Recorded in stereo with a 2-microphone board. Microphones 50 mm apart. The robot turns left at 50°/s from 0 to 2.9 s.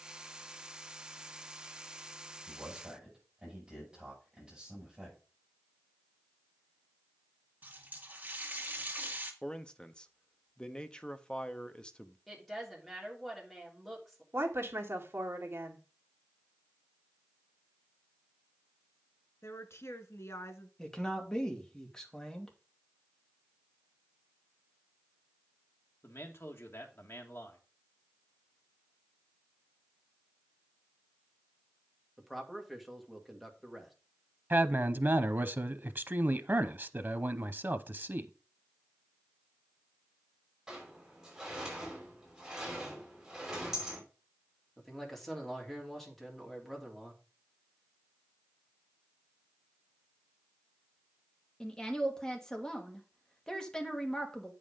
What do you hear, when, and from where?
2.5 s a man speaking: 30° right (ahead or behind), 6.5 m; by 5.2 s 10° right (ahead or behind), 6.5 m
7.6 s a running tap: 35° right (ahead or behind), 1.6 m
9.4 s a man speaking: 20° left (ahead or behind), 0.7 m
12.3 s a woman speaking: 5° left (ahead or behind), 3 m
14.3 s a woman speaking: 55° right (ahead or behind), 1.9 m
19.4 s a woman speaking: 65° left (ahead or behind), 1.5 m
20.8 s a man speaking: 15° left (ahead or behind), 2 m
26.0 s a man speaking: 55° left (ahead or behind), 1.9 m
32.2 s a man speaking: centre (ahead or behind), 1.8 m
34.5 s a man speaking: 45° right (ahead or behind), 0.6 m
40.7 s a sliding door: 5° right (ahead or behind), 5.5 m
44.8 s a man speaking: 5° left (ahead or behind), 3 m
51.6 s a woman speaking: 15° left (ahead or behind), 1.8 m